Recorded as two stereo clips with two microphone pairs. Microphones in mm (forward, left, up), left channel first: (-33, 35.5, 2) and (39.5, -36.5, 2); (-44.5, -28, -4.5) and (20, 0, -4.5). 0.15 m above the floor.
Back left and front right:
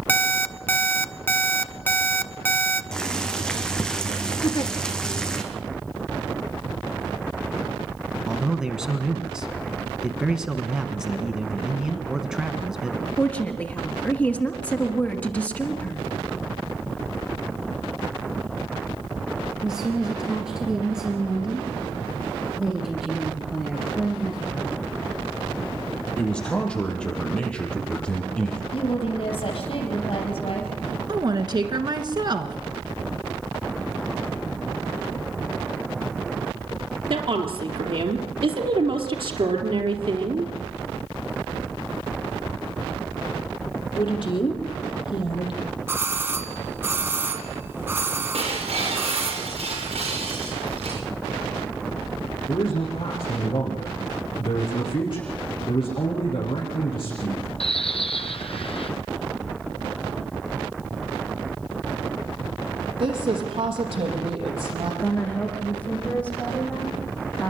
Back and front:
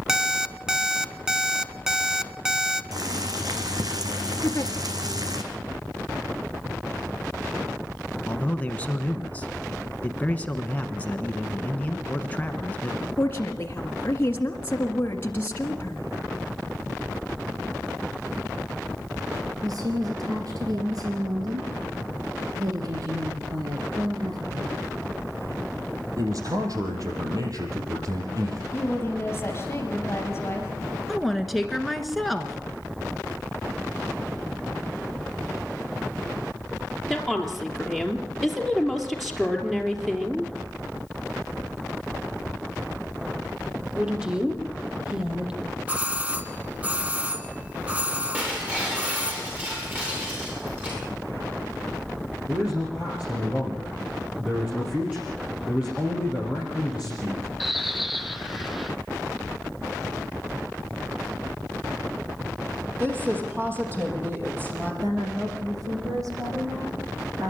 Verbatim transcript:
Although they are so numerous, it very seldom happens that either the Indian or the trapper is bitten. Fortunately, however, he has not said a word to disturb her. Monsieur is attached to the embassy in London? Lady Georgina required full method. It was contrary to her nature to pretend anything. You wouldn't know such thing, replied his wife. I want to take her myself. Now, honestly, Graham, isn't it a most extraordinary thing? What did you? He nodded. There is no past any longer. There is no future. There is only the reckoning dispute. This is positively, it's not going to help you figure as better now.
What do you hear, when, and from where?
0.1 s an alarm clock: 95° left, 0.7 m
2.9 s boiling: 50° left, 2 m
4.4 s a giggle: 165° left, 1.0 m
8.3 s a man speaking: 120° right, 1.2 m
13.2 s a woman speaking: 170° right, 1.8 m
19.6 s a woman speaking: 40° left, 3 m
26.2 s a man speaking: 55° left, 4.5 m
28.7 s a woman speaking: 150° left, 4 m
31.1 s a woman speaking: 65° right, 1.7 m
37.1 s a woman speaking: 65° right, 2.5 m
43.9 s a woman speaking: 100° left, 4 m
45.9 s a doorbell: 15° right, 1.6 m
48.3 s breaking glass: 45° right, 9 m
52.5 s a man speaking: 95° left, 5 m
57.6 s a bird: 115° left, 1.0 m
63.0 s a woman speaking: 35° right, 5.5 m
65.0 s a woman speaking: 60° left, 7 m